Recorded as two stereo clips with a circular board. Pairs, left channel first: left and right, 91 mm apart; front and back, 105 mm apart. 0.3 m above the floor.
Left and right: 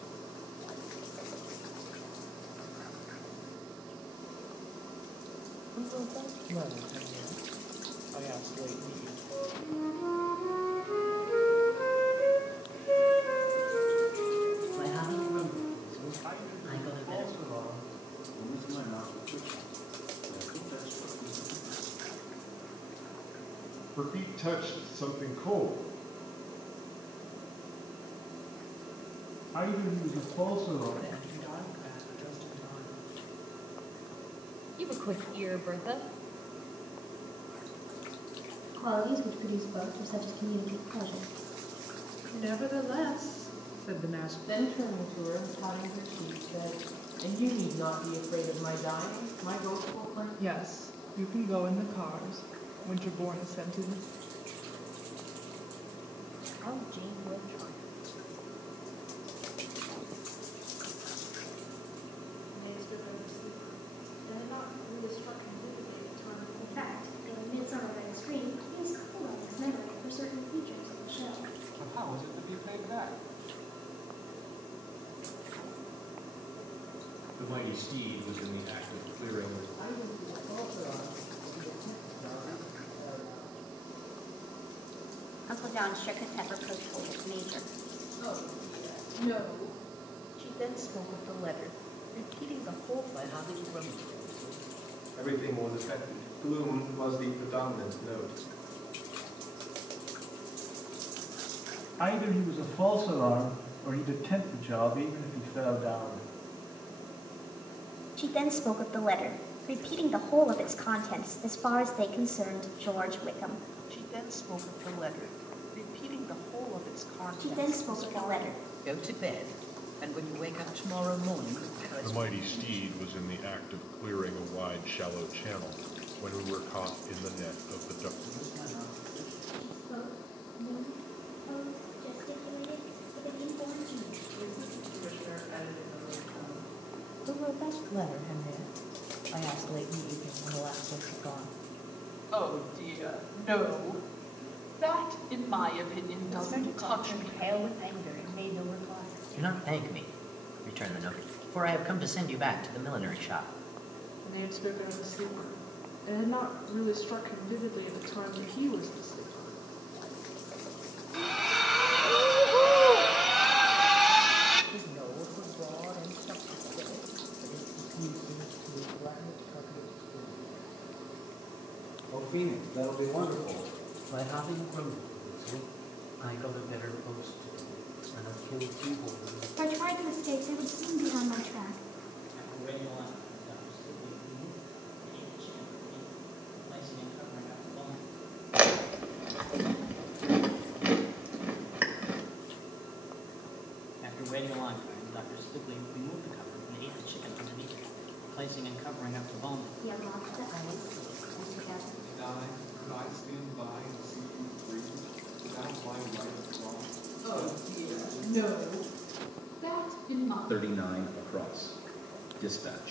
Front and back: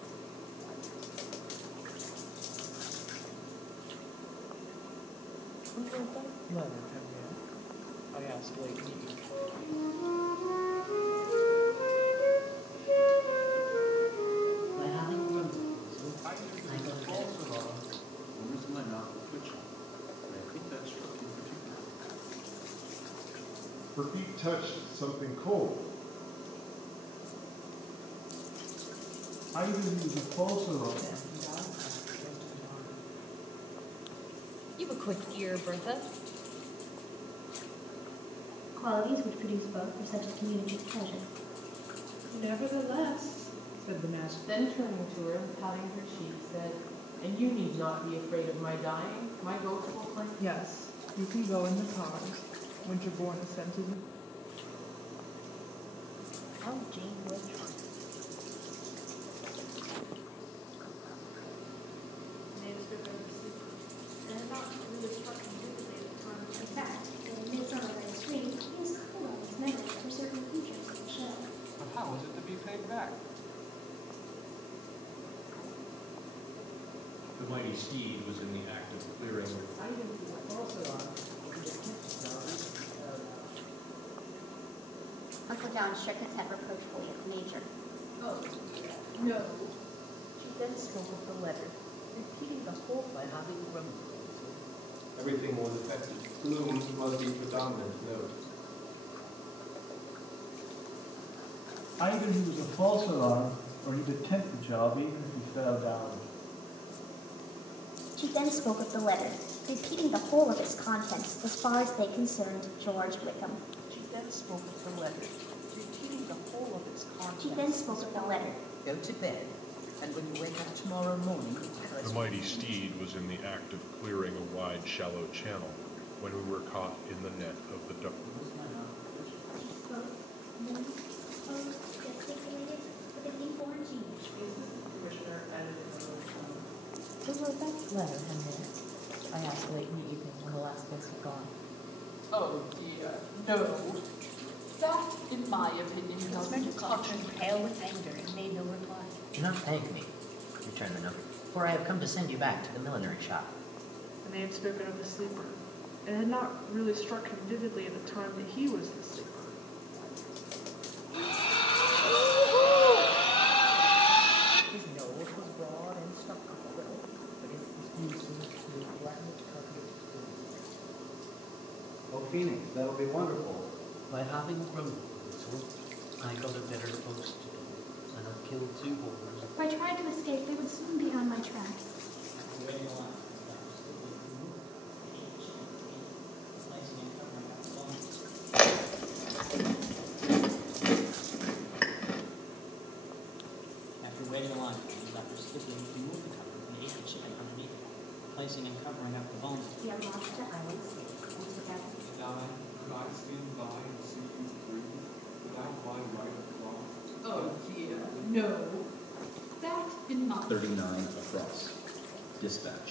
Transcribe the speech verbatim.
Mother, come here. Oh yeah, it's late. I haven't run. I got a bit of all. Her feet touched something cold. I didn't use a false alarm. You have a quick ear, Bertha. Qualities which produce both are such as community treasure. Nevertheless, said the master, then turning to her and patting her cheek, said, and you need not be afraid of my dying. My ghost will claim. Yes, you can go in the cars. Winterbourne assented. How Jane will try. They're not really structured vividly at times. In fact, the Midsummer Night's Dream is colonized memory for certain features of the show. But how is it to be paid back? The mighty steed was in the act of clearing. I didn't see the false alarm. Uncle John shook his head reproachfully at the Major. Oh dear, no. She then spoke of the letter, repeating the whole by having grumbled. Everything was affected. Gloom was the predominant note. Either he was a false alarm, or he'd attempt the job even if he fell down. She then spoke of the letter, repeating the whole of its contents as far as they concerned George Wickham. She then spoke of the letter, repeating the whole of its contents. She then spoke of the letter. Go to bed, and when you wake up tomorrow morning, the, the mighty steed was in the act of clearing a wide, shallow channel when we were caught in the net of the duck. She spoke, moved, posed, gesticulated with an inborn genius. The assistant commissioner added in a low tone. Who wrote that letter, Henriette? I asked late in the evening when the last guest had gone. Oh dear, no. That, in my opinion, doesn't touch me. Pale with anger and made no reply. Do not thank me, returned the Nook, for I have come to send you back to the millinery shop. And they had spoken of the sleeper. It had not really struck him vividly at the time that he was the sleeper. His nose was broad and stuck up a little, but his diffusing, smooth, black-nipped cartilage skin. Oh, Phoenix, that'll be wonderful. By having grumbled a little, I got a better post to do it, and I've killed two boars. If I tried to escape, they would soon be on my track. After waiting a while, the doctor skillfully removed the cover, taking the chicken underneath and placing and covering up the bones. After waiting a long time, the doctor skillfully removed the cover and ate the chicken underneath it, replacing and covering up the bones. He unlocked the island safe and together. Die, could I stand by and see you free without my right of law? Oh dear, no. That in my thirty-nine across. Dispatch.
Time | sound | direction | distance
5.8 | a woman speaking | 70° right | 1.0 m
9.3 | a flute | 25° left | 2.5 m
14.8 | a man speaking | 160° left | 4 m
16.2 | a man speaking | 125° right | 2 m
18.3 | a man speaking | 90° left | 5 m
24.0 | a man speaking | 170° left | 2.0 m
29.5 | a man speaking | 80° left | 2.5 m
31.0 | a woman speaking | straight behind | 4.5 m
34.8 | a woman speaking | 90° right | 0.9 m
38.7 | a woman speaking | 115° right | 2.5 m
42.3 | a woman speaking | straight behind | 3 m
44.5 | a woman speaking | 100° left | 2.5 m
50.4 | a woman speaking | 5° right | 1.2 m
56.6 | a woman speaking | 110° right | 1.3 m
62.5 | a woman speaking | 75° left | 2.5 m
66.6 | a woman speaking | 155° left | 4.5 m
71.8 | a man speaking | 100° right | 1.5 m
77.4 | a man speaking | 135° right | 4 m
79.8 | a man speaking | 115° left | 5.5 m
85.5 | a woman speaking | 145° left | 1.4 m
88.2 | a woman speaking | 130° left | 4 m
90.4 | a woman speaking | 175° right | 1.0 m
93.1 | a man speaking | 20° left | 1.3 m
95.2 | a man speaking | 165° left | 5 m
102.0 | a man speaking | 20° left | 1.8 m
108.2 | a woman speaking | 15° left | 1.6 m
113.9 | a woman speaking | 175° left | 1.2 m
117.4 | a woman speaking | 145° right | 2.5 m
118.8 | a man speaking | 20° right | 1.2 m
122.0 | a man speaking | 100° left | 0.9 m
128.2 | a man speaking | 145° right | 5.5 m
129.6 | a woman speaking | 105° left | 3.5 m
134.4 | a woman speaking | 160° right | 6.5 m
137.3 | a woman speaking | 140° left | 1.6 m
142.3 | a woman speaking | 10° left | 2 m
146.3 | a woman speaking | 100° right | 1.7 m
149.4 | a man speaking | 170° right | 1.5 m
154.2 | a woman speaking | 105° left | 1.8 m
161.1 | a splash | straight ahead | 0.5 m
164.7 | a man speaking | 125° right | 1.1 m
167.8 | a man speaking | 95° left | 4 m
172.1 | a man speaking | 110° left | 4.5 m
174.1 | a man speaking | 95° left | 1.6 m
179.6 | a woman speaking | 150° right | 2 m
182.3 | a man speaking | straight behind | 4.5 m
188.5 | chewing | 60° right | 1.2 m
194.0 | a man speaking | 30° left | 2 m
199.8 | a woman speaking | 130° left | 3.5 m
202.0 | a man speaking | straight behind | 5 m
207.2 | a woman speaking | 85° left | 5.5 m
210.5 | a man speaking | 40° left | 3 m